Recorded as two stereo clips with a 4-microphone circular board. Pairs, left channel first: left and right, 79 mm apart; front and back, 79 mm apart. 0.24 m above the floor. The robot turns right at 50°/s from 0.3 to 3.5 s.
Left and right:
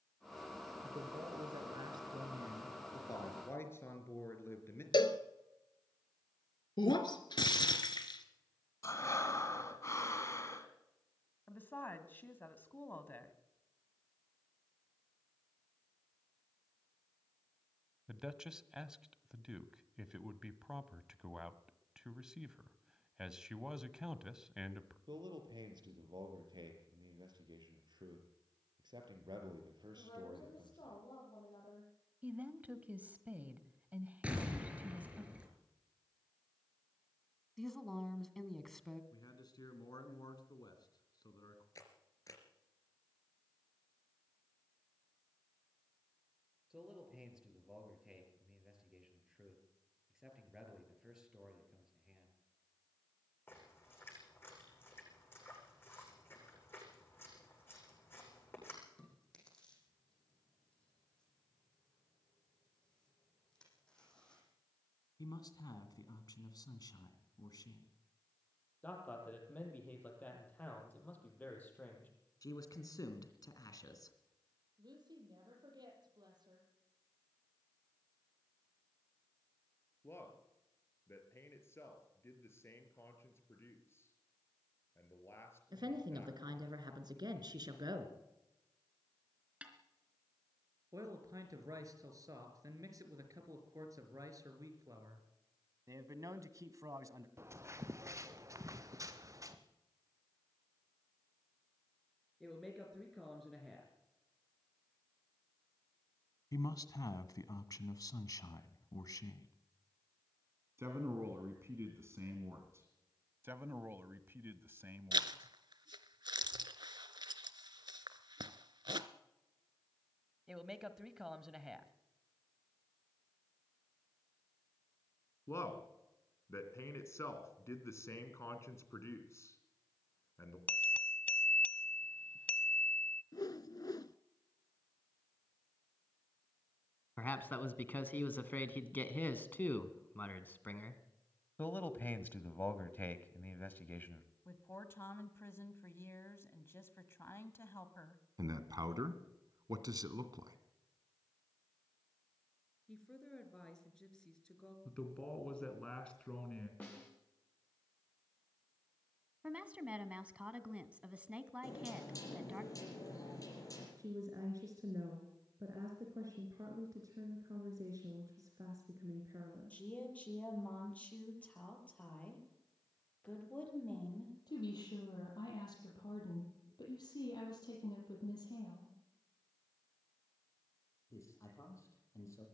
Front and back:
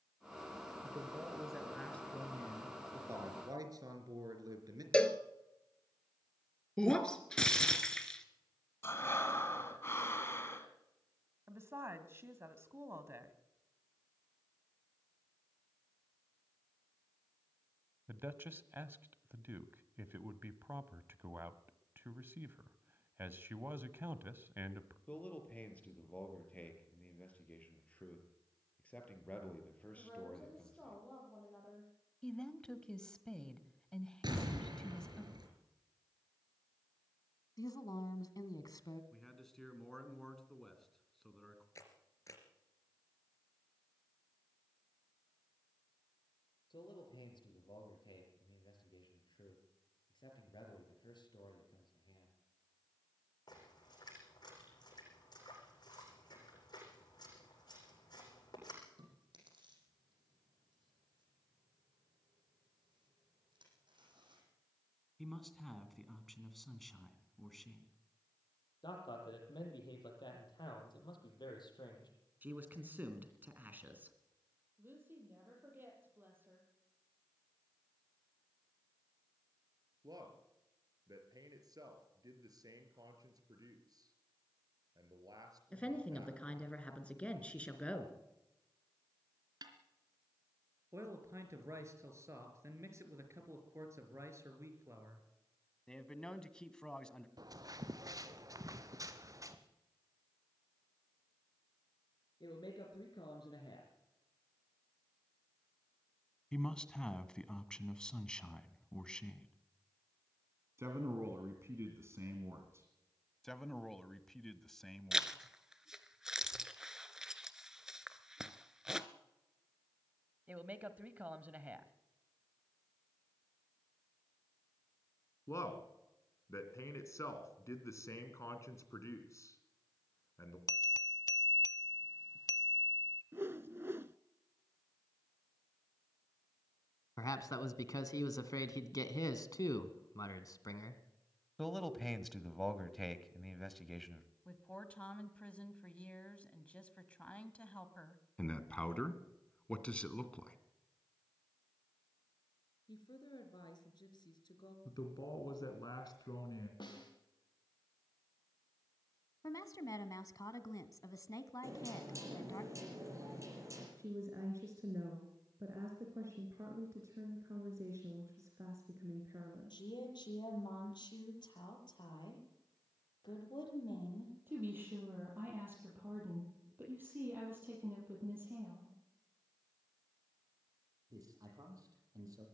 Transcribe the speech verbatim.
You can tell it was at past one minute. The five whites on board lived a minute. Whoops! And besides, she is out at school all day. The Duchess asked the Duke if it would be proper to go out to receive her, as she was a countess and a... So little pains do the vulgar take in the investigation of truth, accepting readily the first the story that comes to them. Love one another. He then took his spade and hastened to his own. These alarms and the expect... We had to steer more and more to the west, so that our... So little pains do the vulgar take in the investigation of truth, accepting readily the first story that comes to hand. He must have the option of sunshine or shade. Dot thought that if men behaved like that in towns, it must be very strange. She was consumed to ashes. Lucy never forgets, bless her. Love, that pain itself did the same conscience produce. And the last... If anything of the kind ever happens again, she shall go. Boil a pint of rice till soft, then mix it with a couple of quarts of rice or wheat flour. They have been known to keep frogs under... It will make up three columns and a half. He must have the option of sunshine or shade. Savonarola repeated the same words. Savonarola repeated the same words. It will make up three columns and a half. Love, that pain itself did the same conscience produce. And the... Perhaps that was because he was afraid he'd get his, too, muttered Springer. So little pains do the vulgar take in the investigation of... With poor Tom in prison for years and just for trying to help her. And that powder? What does it look like? He further advised the gypsies to go... But the ball was at last thrown in. For Master Meadow Mouse caught a glimpse of a snake-like head that darted... She was anxious to know, but asked the question partly to turn the conversation, which was fast becoming perilous. Gia Gia Manchu Tao Tai, Goodwood, Maine. To be sure, I ask your pardon, but you see I was taken up with Miss Hale. This I promised, and so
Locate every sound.
0.8 s a man speaking: 125° right, 3 m; by 2.8 s 30° right, 3 m
2.9 s a man speaking: 120° left, 4 m; by 4.8 s 145° left, 4 m
4.9 s a cowbell: 80° left, 1.5 m
6.8 s breaking glass: 80° left, 2 m
8.8 s breathing: 50° left, 2 m
11.5 s a woman speaking: 140° left, 1.9 m
18.1 s a man speaking: 160° right, 1.0 m
25.1 s a man speaking: 70° right, 4.5 m
30.0 s a woman speaking: 80° left, 7 m
32.2 s a woman speaking: 65° right, 1.5 m
34.2 s an explosion: 165° right, 4.5 m
37.6 s a woman speaking: 5° left, 2 m
39.1 s a man speaking: 85° left, 3 m
41.8 s a camera shutter: 45° left, 3.5 m
46.7 s a man speaking: 5° right, 5.5 m
53.5 s a splash: 30° left, 9.5 m
59.0 s chewing: 170° left, 8 m
65.2 s a man speaking: 90° left, 2.5 m
68.8 s a man speaking: 20° left, 7 m
72.4 s a man speaking: 120° left, 3 m
74.8 s a woman speaking: 115° right, 7.5 m
80.0 s a man speaking: 145° left, 4 m
85.7 s a woman speaking: 75° right, 3.5 m
89.6 s a snare drum: 165° right, 3 m
90.9 s a man speaking: 130° right, 4.5 m
95.9 s a man speaking: 75° right, 1.5 m
97.4 s footsteps: 145° right, 1.7 m; by 99.6 s 135° right, 3 m
102.4 s a man speaking: straight ahead, 3.5 m
106.5 s a man speaking: 80° left, 1.5 m
110.8 s a man speaking: 135° right, 2.5 m
113.4 s a man speaking: 80° right, 1.1 m
115.1 s a zipper: 95° right, 1.0 m
120.5 s a man speaking: 160° right, 1.2 m
125.5 s a man speaking: 45° left, 3 m
130.7 s a bell: 20° left, 0.6 m
133.3 s a whoosh: 120° left, 0.6 m
137.2 s a man speaking: 30° left, 1.7 m
141.6 s a man speaking: 85° left, 1.4 m
144.4 s a woman speaking: 65° left, 1.7 m
148.4 s a man speaking: 70° right, 1.8 m
152.9 s a woman speaking: 10° left, 4 m
154.8 s a man speaking: 15° left, 3 m
156.8 s a snare drum: 20° left, 6.5 m
159.4 s a woman speaking: 20° right, 1.6 m
161.6 s knocking: 130° left, 7.5 m
164.0 s a woman speaking: 130° right, 3.5 m
169.7 s a woman speaking: 20° left, 7 m
174.5 s a woman speaking: 115° left, 6 m
181.1 s a man speaking: 140° left, 8 m